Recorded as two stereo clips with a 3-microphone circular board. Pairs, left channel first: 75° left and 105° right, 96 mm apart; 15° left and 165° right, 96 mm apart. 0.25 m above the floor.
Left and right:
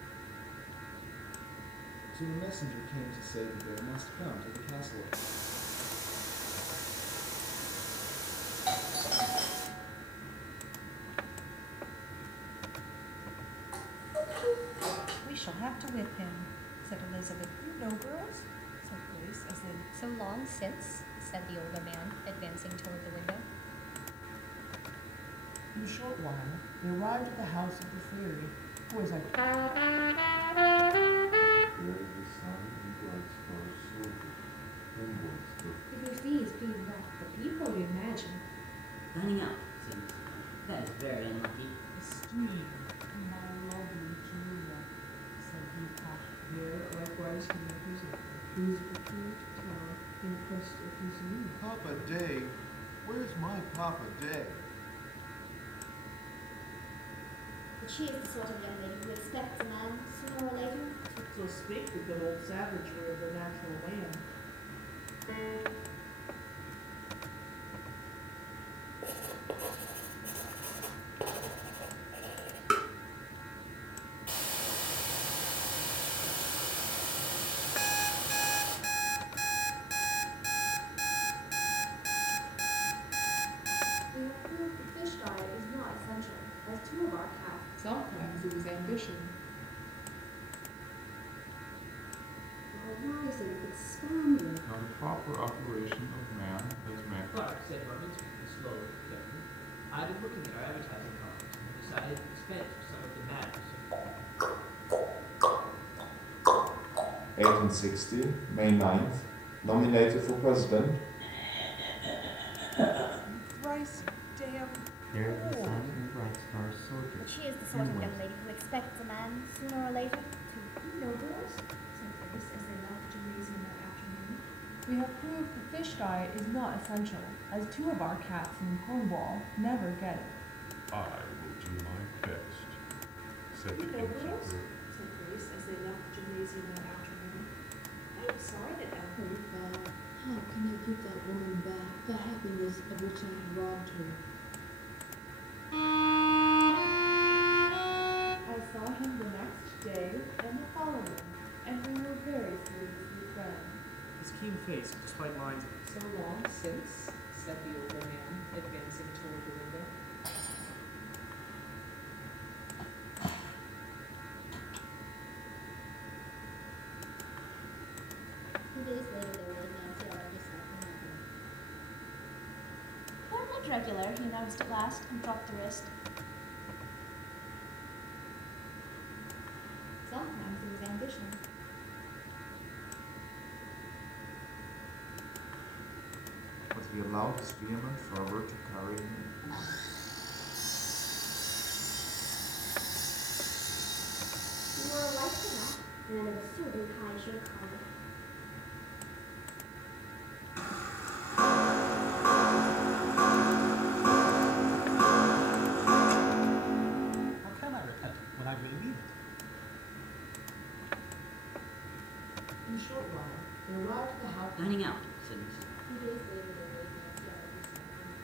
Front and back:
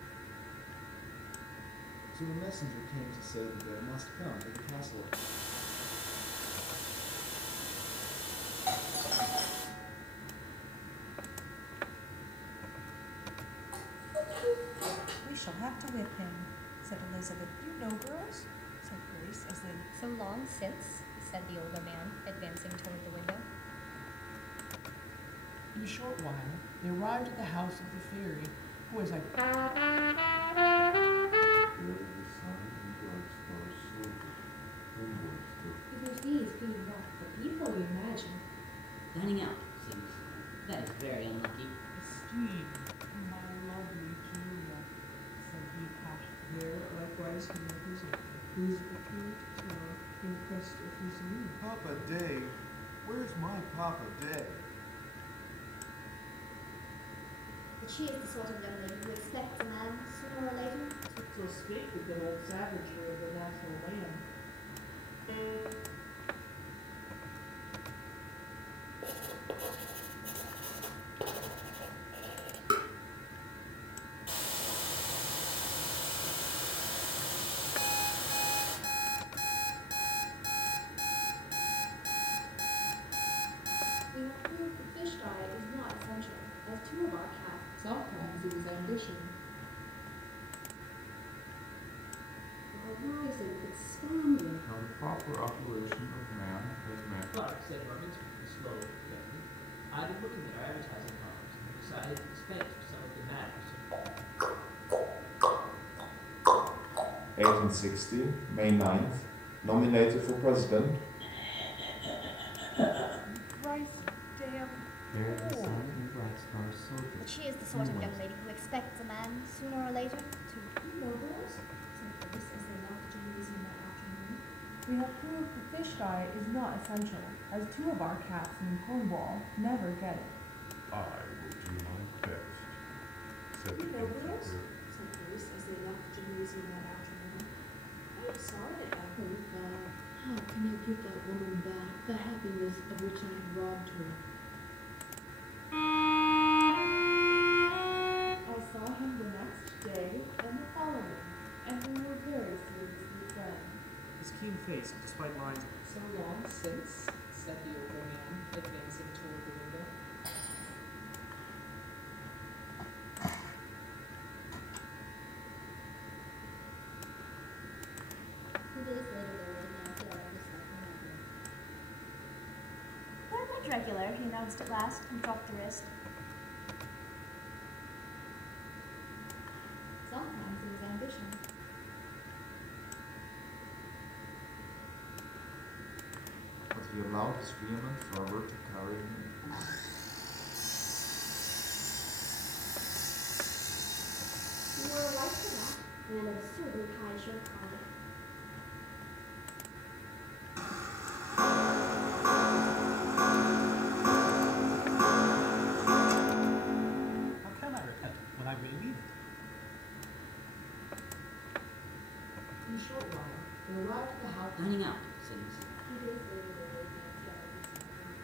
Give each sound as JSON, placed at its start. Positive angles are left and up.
{"t": 2.1, "sound": "a man speaking", "azimuth_deg": 50, "distance_m": 3.5}
{"t": 5.1, "sound": "a hiss", "azimuth_deg": 20, "distance_m": 8.0}
{"t": 8.7, "sound": "a doorbell", "azimuth_deg": -155, "distance_m": 1.6}
{"t": 13.7, "sound": "a chime", "azimuth_deg": 175, "distance_m": 4.5}
{"t": 15.2, "sound": "a woman speaking", "azimuth_deg": -165, "distance_m": 1.5}
{"t": 17.6, "sound": "a woman speaking", "azimuth_deg": -80, "distance_m": 1.2}
{"t": 19.9, "sound": "a woman speaking", "azimuth_deg": 140, "distance_m": 1.1}
{"t": 25.8, "sound": "a woman speaking", "azimuth_deg": -75, "distance_m": 1.9}
{"t": 29.4, "sound": "a trumpet", "azimuth_deg": 40, "distance_m": 0.8}
{"t": 31.8, "sound": "a man speaking", "azimuth_deg": 10, "distance_m": 7.0}
{"t": 35.9, "sound": "a woman speaking", "azimuth_deg": 170, "distance_m": 4.5}
{"t": 39.1, "sound": "a man speaking", "azimuth_deg": 15, "distance_m": 3.5}
{"t": 42.0, "sound": "a woman speaking", "azimuth_deg": 85, "distance_m": 1.6}
{"t": 46.4, "sound": "a woman speaking", "azimuth_deg": -35, "distance_m": 2.5}
{"t": 51.6, "sound": "a man speaking", "azimuth_deg": 145, "distance_m": 1.5}
{"t": 57.8, "sound": "a woman speaking", "azimuth_deg": 55, "distance_m": 3.5}
{"t": 61.3, "sound": "a woman speaking", "azimuth_deg": -10, "distance_m": 4.5}
{"t": 65.3, "sound": "a piano", "azimuth_deg": 10, "distance_m": 7.0}
{"t": 69.0, "sound": "writing", "azimuth_deg": -170, "distance_m": 2.0}
{"t": 72.7, "sound": "tapping", "azimuth_deg": 170, "distance_m": 1.7}
{"t": 74.3, "sound": "a hiss", "azimuth_deg": 0, "distance_m": 7.5}
{"t": 77.8, "sound": "an alarm clock", "azimuth_deg": 165, "distance_m": 2.0}
{"t": 84.1, "sound": "a woman speaking", "azimuth_deg": -155, "distance_m": 4.0}
{"t": 87.8, "sound": "a woman speaking", "azimuth_deg": 160, "distance_m": 3.5}
{"t": 92.7, "sound": "a woman speaking", "azimuth_deg": -150, "distance_m": 3.0}
{"t": 94.7, "sound": "a man speaking", "azimuth_deg": -30, "distance_m": 2.5}
{"t": 97.3, "sound": "a man speaking", "azimuth_deg": -170, "distance_m": 2.5}
{"t": 103.9, "sound": "ticking", "azimuth_deg": 125, "distance_m": 3.5}
{"t": 107.4, "sound": "a man speaking", "azimuth_deg": 130, "distance_m": 5.5}
{"t": 111.2, "sound": "laughter", "azimuth_deg": 10, "distance_m": 6.5}
{"t": 113.3, "sound": "a woman speaking", "azimuth_deg": -15, "distance_m": 1.3}
{"t": 115.1, "sound": "a man speaking", "azimuth_deg": 5, "distance_m": 1.4}
{"t": 117.2, "sound": "a woman speaking", "azimuth_deg": 80, "distance_m": 1.0}
{"t": 120.8, "sound": "a woman speaking", "azimuth_deg": -25, "distance_m": 4.0}
{"t": 124.9, "sound": "a woman speaking", "azimuth_deg": 160, "distance_m": 1.2}
{"t": 130.9, "sound": "a man speaking", "azimuth_deg": 175, "distance_m": 1.6}
{"t": 133.7, "sound": "a woman speaking", "azimuth_deg": -30, "distance_m": 4.5}
{"t": 139.2, "sound": "a woman speaking", "azimuth_deg": 120, "distance_m": 3.5}
{"t": 145.7, "sound": "a violin", "azimuth_deg": 80, "distance_m": 1.8}
{"t": 148.5, "sound": "a woman speaking", "azimuth_deg": 180, "distance_m": 5.0}
{"t": 154.2, "sound": "a man speaking", "azimuth_deg": 140, "distance_m": 2.0}
{"t": 155.8, "sound": "a woman speaking", "azimuth_deg": -175, "distance_m": 5.0}
{"t": 160.2, "sound": "cutlery clinking", "azimuth_deg": 165, "distance_m": 5.5}
{"t": 162.8, "sound": "a cupboard door", "azimuth_deg": 65, "distance_m": 0.5}
{"t": 168.8, "sound": "a woman speaking", "azimuth_deg": 160, "distance_m": 3.0}
{"t": 173.3, "sound": "a woman speaking", "azimuth_deg": 70, "distance_m": 1.7}
{"t": 180.1, "sound": "a woman speaking", "azimuth_deg": -15, "distance_m": 5.5}
{"t": 186.8, "sound": "a man speaking", "azimuth_deg": -150, "distance_m": 1.8}
{"t": 189.4, "sound": "sawing", "azimuth_deg": 50, "distance_m": 1.5}
{"t": 194.8, "sound": "a woman speaking", "azimuth_deg": 150, "distance_m": 4.0}
{"t": 200.6, "sound": "a chime", "azimuth_deg": 135, "distance_m": 2.5}
{"t": 207.4, "sound": "a man speaking", "azimuth_deg": -130, "distance_m": 1.5}
{"t": 212.7, "sound": "a woman speaking", "azimuth_deg": -135, "distance_m": 3.0}
{"t": 214.6, "sound": "a man speaking", "azimuth_deg": 155, "distance_m": 2.5}
{"t": 215.9, "sound": "a woman speaking", "azimuth_deg": 90, "distance_m": 3.0}